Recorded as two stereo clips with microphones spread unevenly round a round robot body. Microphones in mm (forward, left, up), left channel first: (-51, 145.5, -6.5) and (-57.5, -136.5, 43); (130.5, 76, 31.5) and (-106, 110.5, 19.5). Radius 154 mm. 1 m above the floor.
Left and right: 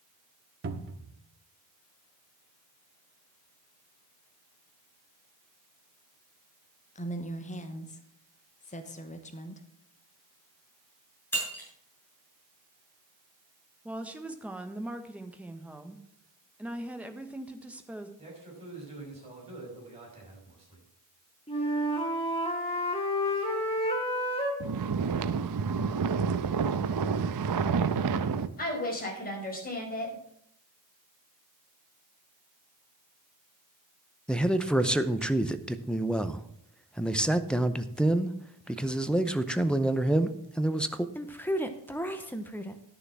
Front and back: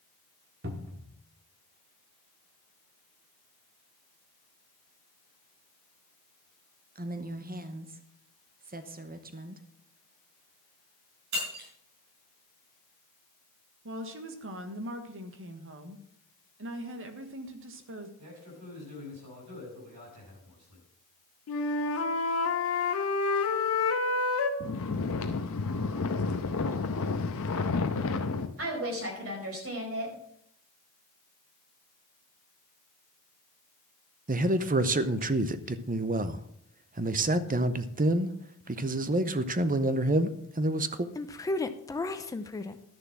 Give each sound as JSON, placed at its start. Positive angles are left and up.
{"t": 0.6, "sound": "a cupboard door", "azimuth_deg": -135, "distance_m": 0.9}
{"t": 7.0, "sound": "a woman speaking", "azimuth_deg": 135, "distance_m": 1.0}
{"t": 11.3, "sound": "breaking glass", "azimuth_deg": 175, "distance_m": 6.0}
{"t": 13.8, "sound": "a woman speaking", "azimuth_deg": 175, "distance_m": 1.3}
{"t": 18.2, "sound": "a man speaking", "azimuth_deg": -160, "distance_m": 6.0}
{"t": 21.5, "sound": "a flute", "azimuth_deg": 15, "distance_m": 1.5}
{"t": 24.6, "sound": "snoring", "azimuth_deg": -55, "distance_m": 0.6}
{"t": 28.6, "sound": "a woman speaking", "azimuth_deg": 145, "distance_m": 5.0}
{"t": 34.3, "sound": "a man speaking", "azimuth_deg": 160, "distance_m": 0.7}
{"t": 41.1, "sound": "a woman speaking", "azimuth_deg": 50, "distance_m": 0.8}